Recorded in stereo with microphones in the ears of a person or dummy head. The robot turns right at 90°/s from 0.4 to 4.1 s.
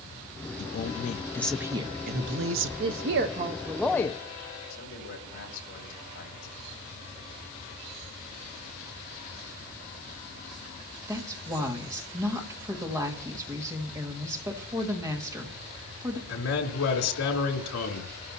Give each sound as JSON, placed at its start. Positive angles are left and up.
{"t": 0.6, "sound": "a woman speaking", "azimuth_deg": 95, "distance_m": 0.8}
{"t": 2.8, "sound": "a woman speaking", "azimuth_deg": -95, "distance_m": 0.5}
{"t": 4.7, "sound": "a man speaking", "side_deg": 55, "distance_m": 8.0}
{"t": 11.1, "sound": "a woman speaking", "side_deg": -20, "distance_m": 1.9}
{"t": 16.3, "sound": "a man speaking", "side_deg": 85, "distance_m": 3.0}